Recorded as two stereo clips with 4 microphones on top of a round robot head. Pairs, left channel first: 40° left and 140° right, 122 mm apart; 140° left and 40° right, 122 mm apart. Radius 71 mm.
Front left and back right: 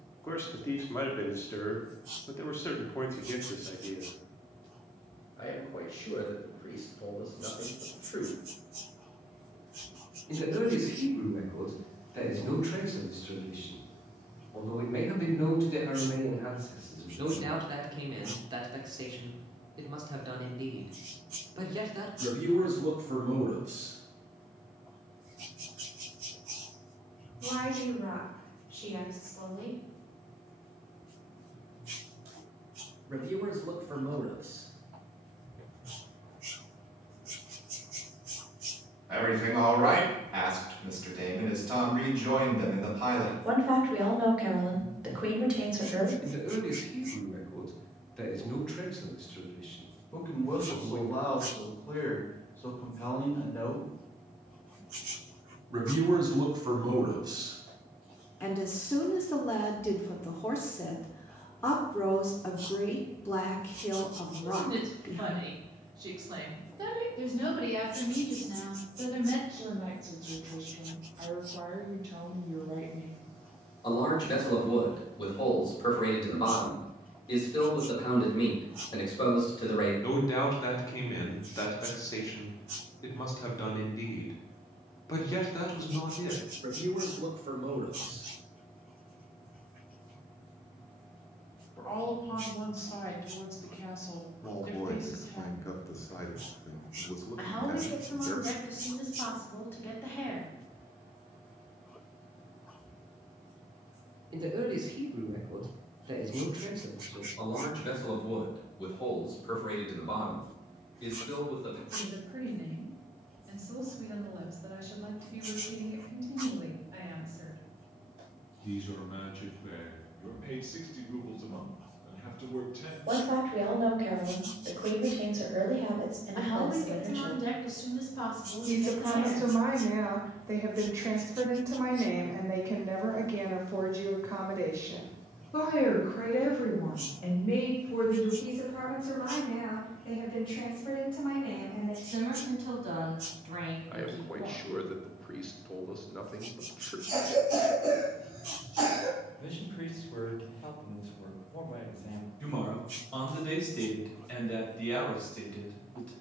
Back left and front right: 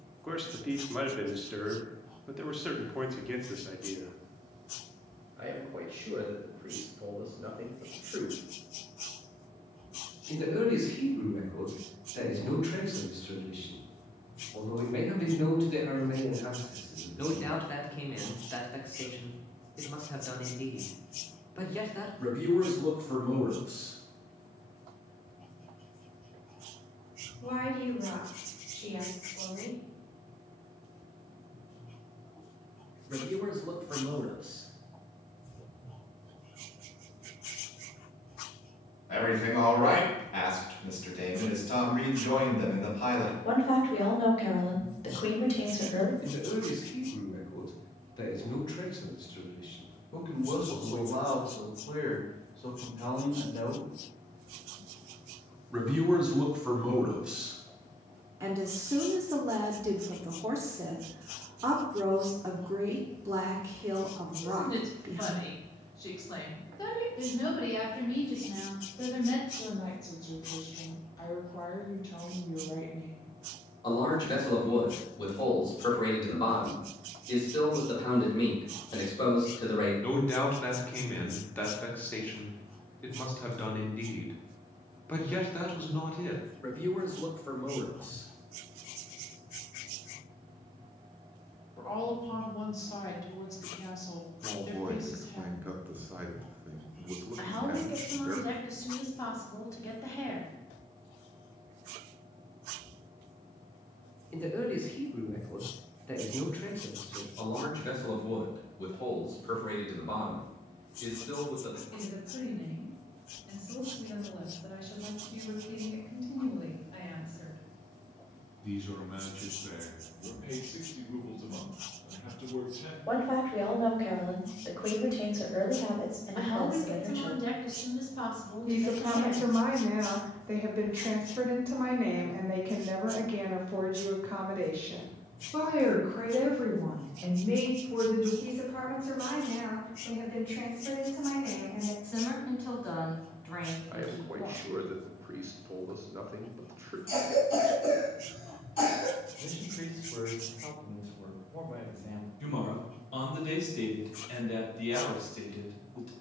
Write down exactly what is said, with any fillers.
Of course, the peace might have been disturbed, but there were certain points against this idea. I am quite sure that the priest told us nothing but the truth. In the earliest Hebrew record, there is no trace of this tradition, although it may have been known to the Aramean ancestors. No doubt that came in, that vexation. It must have done indeed. But yet that... Reviewers look for motives. Why do you rush? She asks slowly. Reviewers look for motives. Everything all right? Asked Mister Damon as Tom rejoined them in the pilot. One fact we all know, Carolyn. The Queen retains her birth. In the earliest Hebrew record, there is no trace of this tradition. Who can whistle so loud, so clear, so compelling a note? Reviewers look for motives. And as soon as the lad did what the horse said, up rose a great black hill of rock. Isn't it funny? She exclaimed. There's nobody after me just now. Brother Metzler Knights of Zertishtan, I require you tell me your right name. A large vessel of wood, with holes perforated to the bottom, is filled with the pounded meat and exposed to the rain. No doubt that came in, that vexation. It must have done indeed. But yet that was not it. Reviewers look for motives. We're all upon one side towards the castle. Oh boy, crank up the side of the thing. How do we get them on deck as soon as possible to get the hair? In the earliest Hebrew record, there is no trace of this. A large vessel of wood, with holes perforated to the bottom, is filled with a... It is a pretty name, and so sweet on the lips that I should like to be repeating it continually, I answered. These are Majesty. We're paid sixty rubles a month, and have to work ten. One fact we all know, Carolyn. The Queen retains her early habits and how we get them on deck as soon as possible. These apartments are mine now. They have been transferred into my name, and they can never again afford you accommodation. Fire! Cried everyone, and made for the... These apartments are mine now. They have been transferred into my name, and they simmer until done, drain. I am quite sure that the priest told us nothing but the truth. Mission priests were helping this work, more by example. Tomorrow, on the day stated, and at the hour stated,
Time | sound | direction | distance
0.2 | a man speaking | 45° left | 0.8 m
5.4 | a man speaking | 30° left | 1.5 m
10.3 | a man speaking | 105° left | 2.5 m
17.2 | a man speaking | 155° right | 1.1 m
22.2 | a man speaking | 145° right | 1.6 m
27.4 | a woman speaking | 110° left | 2.5 m
33.1 | a man speaking | 105° right | 1.0 m
39.1 | a man speaking | 140° left | 2.5 m
43.5 | a woman speaking | 140° left | 1.4 m
46.2 | a man speaking | 125° left | 1.3 m
50.1 | a man speaking | 115° left | 1.9 m
55.7 | a man speaking | 120° right | 1.2 m
58.4 | a woman speaking | 5° right | 0.7 m
64.4 | a woman speaking | 175° right | 1.6 m
67.2 | a woman speaking | 85° left | 2 m
69.5 | a woman speaking | straight behind | 1.1 m
73.8 | a man speaking | 90° left | 1.9 m
80.0 | a man speaking | 75° left | 1.0 m
86.6 | a man speaking | 150° right | 1.2 m
91.8 | a woman speaking | 100° left | 1.3 m
94.4 | a man speaking | 15° left | 0.8 m
97.4 | a woman speaking | 100° left | 1.3 m
104.3 | a man speaking | 150° right | 1.0 m
107.4 | a man speaking | 85° left | 2.5 m
111.9 | a woman speaking | 160° left | 1.9 m
118.6 | a man speaking | 60° left | 2 m
120.2 | a man speaking | 120° left | 2.5 m
123.1 | a woman speaking | 160° right | 1.6 m
126.3 | a woman speaking | 95° left | 1.7 m
128.7 | a woman speaking | 95° right | 0.8 m
135.5 | a woman speaking | 80° left | 1.2 m
138.4 | a woman speaking | 70° left | 2.0 m
142.0 | a woman speaking | 145° right | 1.9 m
143.9 | a man speaking | 35° right | 0.8 m
147.1 | a cough | 165° left | 2.5 m
149.4 | a man speaking | 75° left | 1.6 m
152.4 | a man speaking | 120° left | 2 m